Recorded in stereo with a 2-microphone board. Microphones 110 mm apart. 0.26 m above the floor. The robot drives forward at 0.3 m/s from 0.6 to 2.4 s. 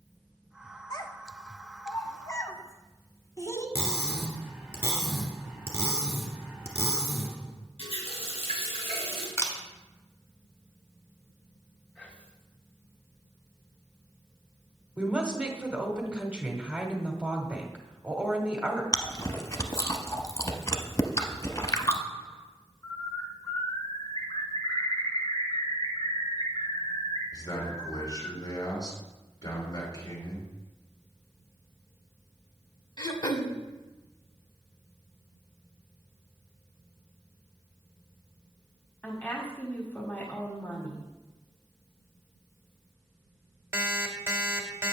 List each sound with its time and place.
0.9 s a child speaking: 40° left (ahead or behind), 0.9 m; by 3.6 s 30° left (ahead or behind), 1.2 m
3.8 s cutlery clinking: 20° right (ahead or behind), 1.9 m
7.8 s a running tap: 65° left (ahead or behind), 2.5 m
9.4 s a camera shutter: 25° left (ahead or behind), 1.4 m
11.9 s whispering: 10° left (ahead or behind), 2.0 m
15.0 s a woman speaking: 15° right (ahead or behind), 1.1 m
18.9 s chewing: 35° left (ahead or behind), 0.7 m
22.8 s a bird: 55° left (ahead or behind), 2.5 m
27.3 s a man speaking: 35° left (ahead or behind), 3 m
33.0 s throat clearing: 45° left (ahead or behind), 0.8 m
39.0 s a woman speaking: 15° left (ahead or behind), 1.5 m
43.7 s an alarm clock: 25° right (ahead or behind), 0.7 m